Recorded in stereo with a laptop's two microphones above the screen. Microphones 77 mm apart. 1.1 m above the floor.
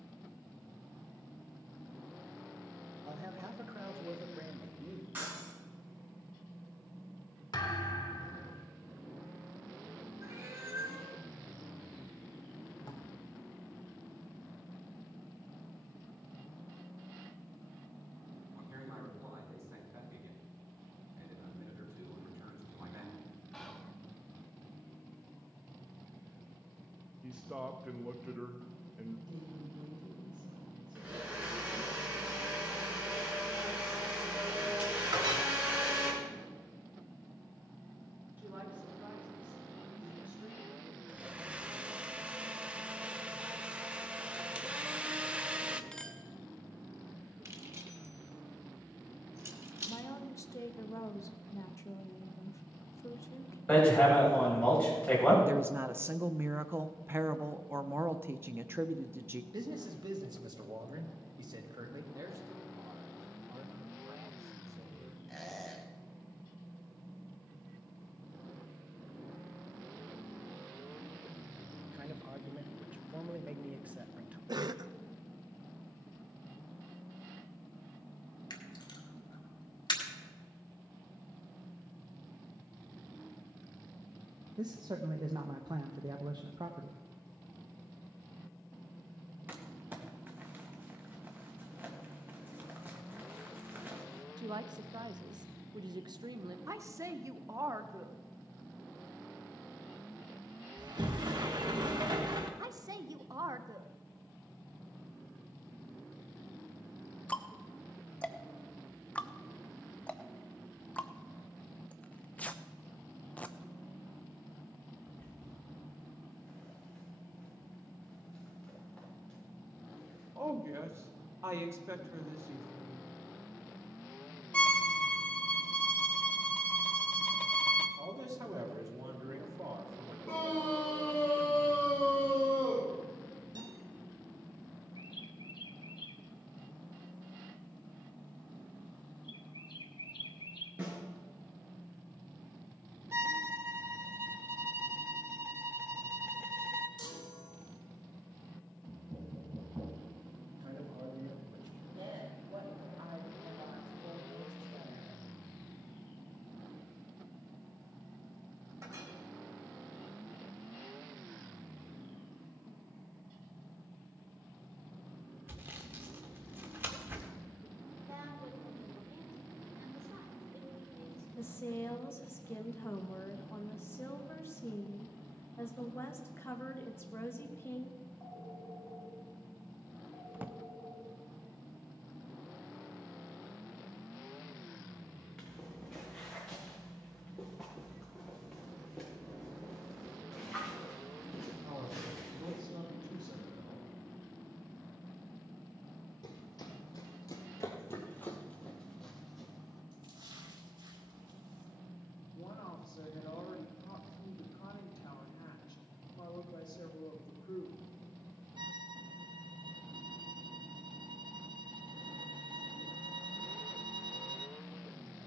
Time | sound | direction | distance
3.0 | a man speaking | 45° right (ahead or behind) | 1.3 m
5.1 | breaking glass | 25° right (ahead or behind) | 7 m
7.5 | a thud | 70° left (ahead or behind) | 1.9 m
10.2 | a cat meowing | 35° right (ahead or behind) | 2.5 m
12.8 | a drawer | 60° left (ahead or behind) | 2 m
18.6 | a man speaking | 35° right (ahead or behind) | 6.5 m
23.5 | whispering | 5° left (ahead or behind) | 2.0 m
27.2 | a man speaking | 10° right (ahead or behind) | 0.8 m
29.3 | a woman speaking | 80° right | 3 m
30.9 | a blender | 20° right (ahead or behind) | 5.5 m
35.1 | a clink | 70° right (ahead or behind) | 2.5 m
38.4 | a woman speaking | 20° right (ahead or behind) | 4.5 m
41.1 | a blender | 15° right (ahead or behind) | 0.5 m
45.9 | a clink | 10° left (ahead or behind) | 1.1 m
47.5 | keys jangling | 40° right (ahead or behind) | 1.0 m
49.9 | a woman speaking | 40° left (ahead or behind) | 0.8 m
53.7 | hammering | 15° left (ahead or behind) | 4.5 m
55.5 | a woman speaking | 30° right (ahead or behind) | 0.6 m
59.5 | a man speaking | 65° right (ahead or behind) | 1.7 m
62.1 | a man speaking | 45° right (ahead or behind) | 1.9 m
65.3 | a squeak | centre (ahead or behind) | 2 m
71.9 | a man speaking | 20° right (ahead or behind) | 1.0 m
74.5 | a cough | 65° right (ahead or behind) | 0.6 m
78.5 | a camera shutter | 70° left (ahead or behind) | 1.8 m
84.6 | a man speaking | 65° right (ahead or behind) | 0.7 m
89.5 | crumpling | 25° right (ahead or behind) | 1.7 m
94.4 | a woman speaking | 65° right (ahead or behind) | 0.6 m
96.7 | a woman speaking | 45° right (ahead or behind) | 0.7 m
100.8 | a sliding door | 65° right (ahead or behind) | 1.2 m
102.6 | a woman speaking | 55° right (ahead or behind) | 0.7 m
107.3 | ticking | 20° left (ahead or behind) | 0.8 m
112.0 | tearing paper | 20° left (ahead or behind) | 0.7 m
115.1 | footsteps | 20° left (ahead or behind) | 6 m
120.3 | a woman speaking | 35° right (ahead or behind) | 1.7 m
124.5 | a violin | 15° left (ahead or behind) | 0.7 m
128.0 | a man speaking | 45° right (ahead or behind) | 2.0 m
130.3 | a scream | 20° left (ahead or behind) | 5.5 m
133.6 | a guitar | 60° right (ahead or behind) | 2.5 m
135.0 | a bird | 75° left (ahead or behind) | 0.8 m
140.8 | a snare drum | 20° right (ahead or behind) | 6 m
143.1 | a violin | 30° right (ahead or behind) | 0.8 m
147.0 | a chime | 75° left (ahead or behind) | 2.5 m
148.9 | knocking | 35° right (ahead or behind) | 7 m
150.6 | a man speaking | 70° right (ahead or behind) | 2 m
151.9 | a woman speaking | 65° right (ahead or behind) | 2 m
158.8 | a clink | 40° right (ahead or behind) | 3.5 m
165.5 | sawing | 25° right (ahead or behind) | 1.6 m
168.1 | a woman speaking | 35° right (ahead or behind) | 3 m
171.4 | a woman speaking | 30° left (ahead or behind) | 1.7 m
178.2 | a phone ringing | 25° left (ahead or behind) | 5 m
180.3 | a drawer | 20° right (ahead or behind) | 0.6 m
185.4 | footsteps | 10° left (ahead or behind) | 4 m
191.6 | a man speaking | 70° right (ahead or behind) | 3 m
196.2 | running footsteps | 70° left (ahead or behind) | 2.5 m
199.9 | a splash | 85° right | 3 m
202.3 | a woman speaking | 70° left (ahead or behind) | 2.0 m
208.6 | a violin | 80° right | 0.6 m